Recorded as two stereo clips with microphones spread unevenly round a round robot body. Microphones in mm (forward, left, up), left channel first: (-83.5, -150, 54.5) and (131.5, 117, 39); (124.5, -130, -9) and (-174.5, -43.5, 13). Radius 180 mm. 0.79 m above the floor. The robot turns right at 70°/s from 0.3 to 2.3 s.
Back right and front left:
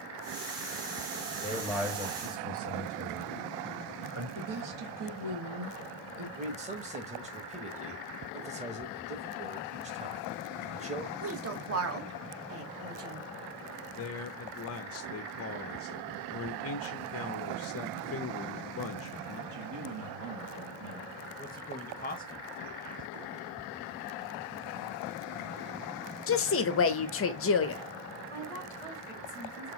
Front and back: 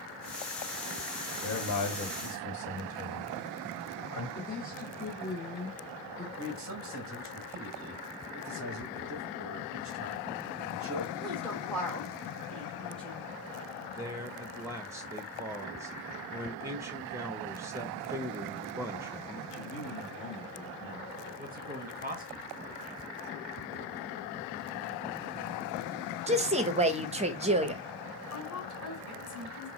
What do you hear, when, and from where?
1.4 s a man speaking: 65° right, 1.5 m; by 4.2 s 5° right, 1.5 m
4.3 s a woman speaking: 45° left, 1.4 m
6.4 s a man speaking: 115° left, 1.0 m
11.2 s a woman speaking: 65° left, 1.2 m
13.9 s a man speaking: 115° right, 0.6 m
19.5 s a man speaking: 30° left, 1.8 m
21.4 s a man speaking: 165° right, 1.1 m
26.3 s a woman speaking: 135° right, 0.7 m
28.3 s a woman speaking: 55° right, 3.5 m